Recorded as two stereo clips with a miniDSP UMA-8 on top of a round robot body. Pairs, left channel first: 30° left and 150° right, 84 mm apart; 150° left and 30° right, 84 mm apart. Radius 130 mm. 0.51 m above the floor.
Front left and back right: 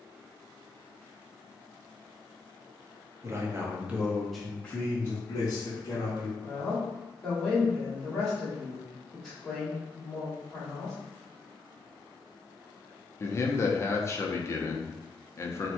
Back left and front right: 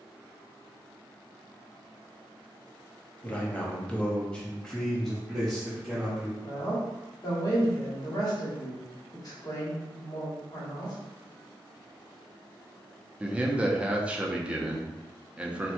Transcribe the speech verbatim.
But I now indulge in dreams of bliss that cannot be. Well, but wait then, the rest of you, exclaimed Montparnasse. To him that hath shall be given, and from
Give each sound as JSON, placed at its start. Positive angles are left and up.
{"t": 3.2, "sound": "a man speaking", "azimuth_deg": -150, "distance_m": 1.0}
{"t": 6.4, "sound": "a woman speaking", "azimuth_deg": 115, "distance_m": 1.3}
{"t": 13.2, "sound": "a man speaking", "azimuth_deg": 35, "distance_m": 0.7}